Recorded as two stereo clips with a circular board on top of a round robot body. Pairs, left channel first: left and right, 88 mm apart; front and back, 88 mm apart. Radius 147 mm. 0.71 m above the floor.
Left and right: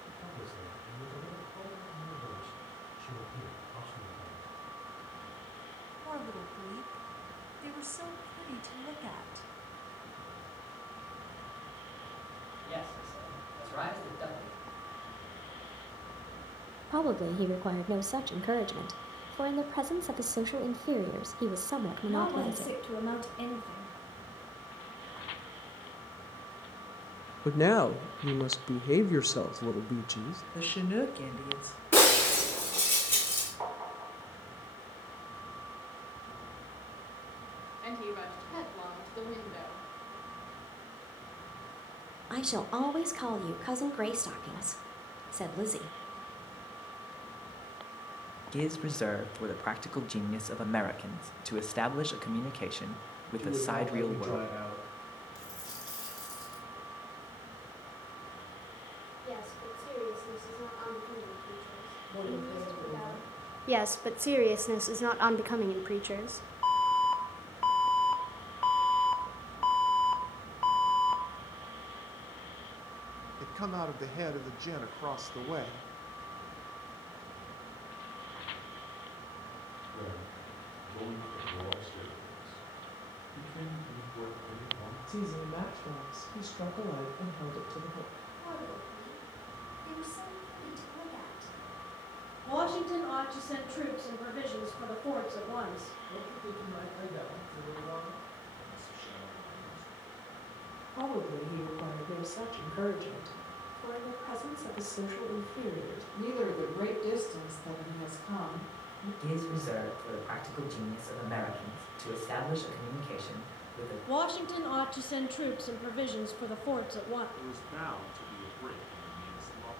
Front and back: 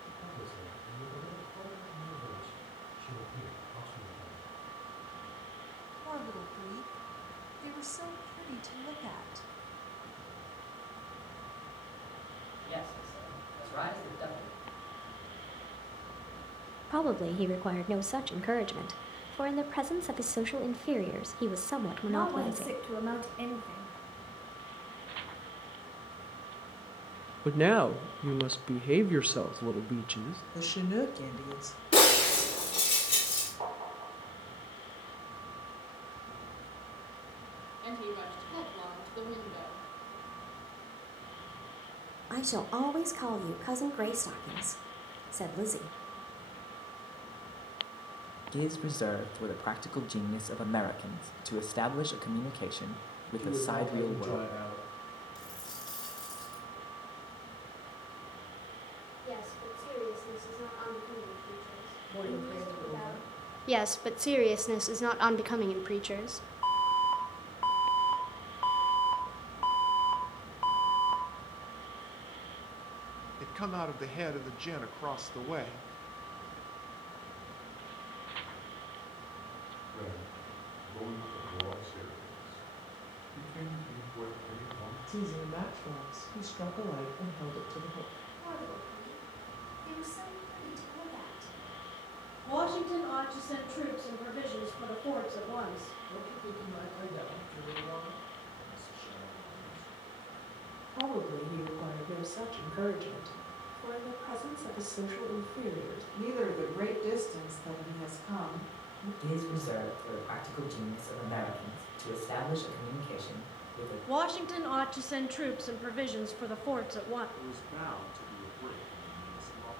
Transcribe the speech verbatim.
Poor little Bleak. They were so pretty to look at. Yes, I said. As right as the devil. Probably he required no such encouragement, for in the presence of his social inferiors he was somewhat monopolizing. Not sick to amount to anything. But now, you must behave yourself, little beaches. The Chinook Indians. And he rushed headlong to the window. I shall always call you Cousin Greystockings, said Lizzie. It is reserved for the practical genius of Americans to establish a communication with the sidereal world. Yes, but seriousness is not unbecoming in preachers. Yes, but seriousness is not unbecoming in preachers. It come out of the head of the gin across the way. Seizing a matchbox, he struck a light and held it to the hook. Poor little Bleak. They were so pretty to look at. Washington ought to send troops and provisions for the forts at once. Probably he required no such encouragement, for in the presence of his social inferiors, neither the great distance that he has come. It is reserved for the practical genius of Americans to establish a communication with the... Washington ought to send troops and provisions for the forts at once. It was bound to be a break in his luck.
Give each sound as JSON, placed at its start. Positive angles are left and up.
{"t": 0.2, "sound": "a man speaking", "azimuth_deg": 170, "distance_m": 3.5}
{"t": 6.0, "sound": "a woman speaking", "azimuth_deg": -140, "distance_m": 1.1}
{"t": 12.7, "sound": "a man speaking", "azimuth_deg": 30, "distance_m": 4.5}
{"t": 16.9, "sound": "a woman speaking", "azimuth_deg": -100, "distance_m": 0.6}
{"t": 22.1, "sound": "a woman speaking", "azimuth_deg": 105, "distance_m": 1.5}
{"t": 27.4, "sound": "a woman speaking", "azimuth_deg": 110, "distance_m": 0.5}
{"t": 30.5, "sound": "a woman speaking", "azimuth_deg": 30, "distance_m": 0.9}
{"t": 31.9, "sound": "breaking glass", "azimuth_deg": 25, "distance_m": 2.5}
{"t": 33.6, "sound": "tapping", "azimuth_deg": -155, "distance_m": 0.9}
{"t": 37.8, "sound": "a woman speaking", "azimuth_deg": 165, "distance_m": 1.7}
{"t": 42.3, "sound": "a woman speaking", "azimuth_deg": -165, "distance_m": 0.9}
{"t": 48.5, "sound": "a man speaking", "azimuth_deg": 10, "distance_m": 0.7}
{"t": 53.4, "sound": "a man speaking", "azimuth_deg": 10, "distance_m": 2.0}
{"t": 55.4, "sound": "a dropped coin", "azimuth_deg": 45, "distance_m": 0.8}
{"t": 59.2, "sound": "a woman speaking", "azimuth_deg": 50, "distance_m": 3.0}
{"t": 62.1, "sound": "a woman speaking", "azimuth_deg": 65, "distance_m": 1.6}
{"t": 63.7, "sound": "a woman speaking", "azimuth_deg": -105, "distance_m": 0.6}
{"t": 66.6, "sound": "an alarm", "azimuth_deg": 30, "distance_m": 0.9}
{"t": 73.4, "sound": "a man speaking", "azimuth_deg": -100, "distance_m": 0.6}
{"t": 79.9, "sound": "a man speaking", "azimuth_deg": 110, "distance_m": 3.0}
{"t": 85.1, "sound": "a woman speaking", "azimuth_deg": 55, "distance_m": 1.0}
{"t": 88.4, "sound": "a woman speaking", "azimuth_deg": 125, "distance_m": 4.0}
{"t": 92.5, "sound": "a woman speaking", "azimuth_deg": 20, "distance_m": 2.5}
{"t": 96.1, "sound": "a man speaking", "azimuth_deg": -15, "distance_m": 3.5}
{"t": 100.9, "sound": "a woman speaking", "azimuth_deg": 140, "distance_m": 2.5}
{"t": 106.1, "sound": "a woman speaking", "azimuth_deg": 115, "distance_m": 2.0}
{"t": 109.2, "sound": "a man speaking", "azimuth_deg": 10, "distance_m": 3.5}
{"t": 114.1, "sound": "a woman speaking", "azimuth_deg": 100, "distance_m": 1.1}
{"t": 117.4, "sound": "a man speaking", "azimuth_deg": -170, "distance_m": 1.7}